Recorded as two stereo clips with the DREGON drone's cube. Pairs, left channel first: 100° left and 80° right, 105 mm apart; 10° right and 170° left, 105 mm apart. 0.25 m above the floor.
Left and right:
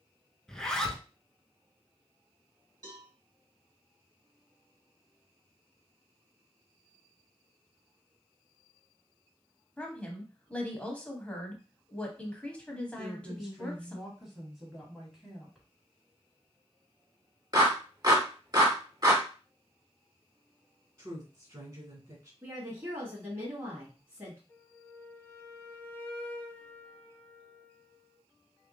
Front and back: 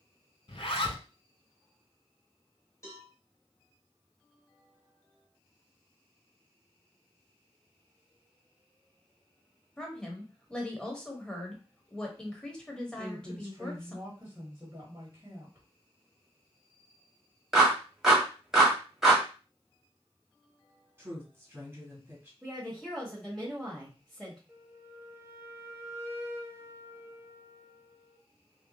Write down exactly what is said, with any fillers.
From him, Letty also heard what increased her desire to be worth something. Moccasins about my camp. Truth stranger than fiction. We are the heroes of the Minuai, said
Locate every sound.
0.5 s a zipper: 15° left, 0.7 m
2.8 s a cowbell: 60° right, 1.8 m
9.8 s a woman speaking: 55° left, 0.9 m
13.0 s a woman speaking: 160° right, 1.3 m
17.5 s a clap: 105° right, 1.4 m
21.0 s a woman speaking: 130° right, 1.8 m
22.4 s a woman speaking: 100° right, 1.6 m
24.5 s a flute: 140° left, 0.7 m